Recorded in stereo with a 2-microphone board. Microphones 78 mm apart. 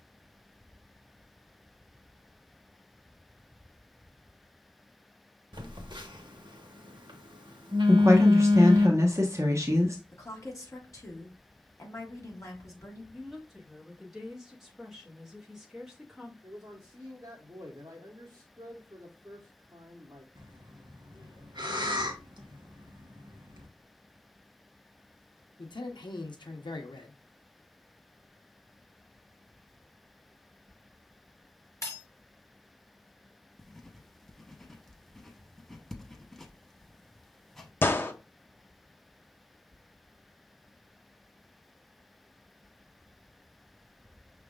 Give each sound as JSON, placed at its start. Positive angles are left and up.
{"t": 5.5, "sound": "a phone buzzing", "side_deg": -85, "distance_m": 0.8}
{"t": 7.9, "sound": "a woman speaking", "side_deg": -40, "distance_m": 0.6}
{"t": 10.1, "sound": "a woman speaking", "side_deg": 45, "distance_m": 1.6}
{"t": 13.1, "sound": "a woman speaking", "side_deg": -5, "distance_m": 1.6}
{"t": 16.4, "sound": "a man speaking", "side_deg": -50, "distance_m": 1.1}
{"t": 20.4, "sound": "breathing", "side_deg": -80, "distance_m": 1.1}
{"t": 25.6, "sound": "a man speaking", "side_deg": 70, "distance_m": 0.9}
{"t": 31.8, "sound": "breaking glass", "side_deg": 45, "distance_m": 2.5}
{"t": 33.6, "sound": "writing", "side_deg": 5, "distance_m": 0.8}
{"t": 37.8, "sound": "a gunshot", "side_deg": 25, "distance_m": 0.5}